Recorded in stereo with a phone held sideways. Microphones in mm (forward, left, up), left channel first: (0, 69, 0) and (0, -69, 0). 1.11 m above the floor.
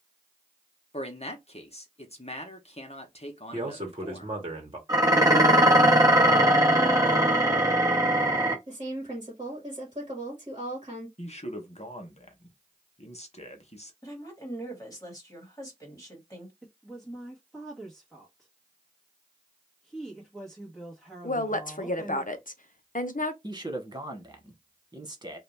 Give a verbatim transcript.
Or in that case, its matter cannot take on. He also put form. his mother in bondage. The same principle is applicable to all con- He should have gone then. Instead, he said, But I'm rather nervous lest your husband should think it was my father's fault. He it was who built Harrow. Well, let's forget about it. And now he should have gone then. Instead,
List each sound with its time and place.
0.9 s a man speaking: 50° left (ahead or behind), 0.7 m
3.5 s a man speaking: 45° right (ahead or behind), 0.9 m
4.9 s dishes clattering: 25° right (ahead or behind), 0.7 m
8.7 s a woman speaking: 35° right (ahead or behind), 1.2 m
11.2 s a man speaking: 50° left (ahead or behind), 0.7 m
14.0 s a woman speaking: 25° left (ahead or behind), 1.6 m
16.6 s a woman speaking: 5° left (ahead or behind), 1.0 m
21.2 s a woman speaking: 70° left (ahead or behind), 0.5 m
23.4 s a man speaking: 30° right (ahead or behind), 0.8 m